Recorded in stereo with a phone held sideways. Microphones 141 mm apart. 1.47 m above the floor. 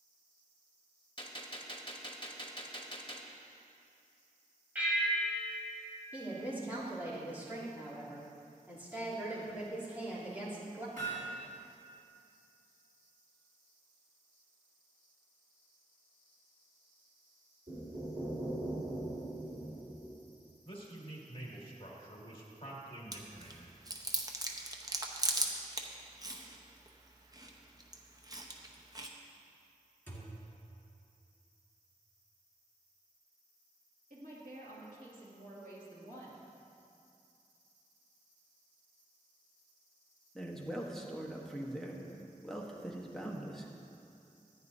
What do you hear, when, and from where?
1.2 s a gunshot: 35° left (ahead or behind), 0.9 m
4.8 s a bell: 10° right (ahead or behind), 2 m
6.1 s a woman speaking: 15° right (ahead or behind), 3 m
11.0 s hammering: 70° right (ahead or behind), 3.5 m
17.7 s knocking: 65° right (ahead or behind), 4 m
20.6 s a man speaking: 40° left (ahead or behind), 2 m
23.1 s chewing: 25° right (ahead or behind), 0.8 m
30.1 s a thud: 15° left (ahead or behind), 2 m
34.1 s a woman speaking: 75° right (ahead or behind), 2 m
40.4 s a man speaking: 5° left (ahead or behind), 1.1 m